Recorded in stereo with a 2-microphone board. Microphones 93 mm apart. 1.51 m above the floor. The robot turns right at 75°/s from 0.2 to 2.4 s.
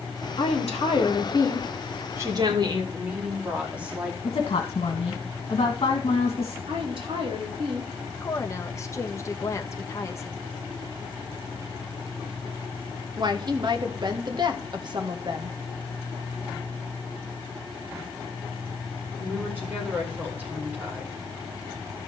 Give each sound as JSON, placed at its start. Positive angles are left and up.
{"t": 0.4, "sound": "a woman speaking", "azimuth_deg": 70, "distance_m": 2.5}
{"t": 2.9, "sound": "a woman speaking", "side_deg": -15, "distance_m": 3.0}
{"t": 4.2, "sound": "a woman speaking", "side_deg": 65, "distance_m": 1.9}
{"t": 6.7, "sound": "a woman speaking", "side_deg": -55, "distance_m": 4.5}
{"t": 8.2, "sound": "a woman speaking", "side_deg": 30, "distance_m": 1.3}
{"t": 13.2, "sound": "a woman speaking", "side_deg": -45, "distance_m": 1.5}
{"t": 19.2, "sound": "a woman speaking", "side_deg": -20, "distance_m": 5.0}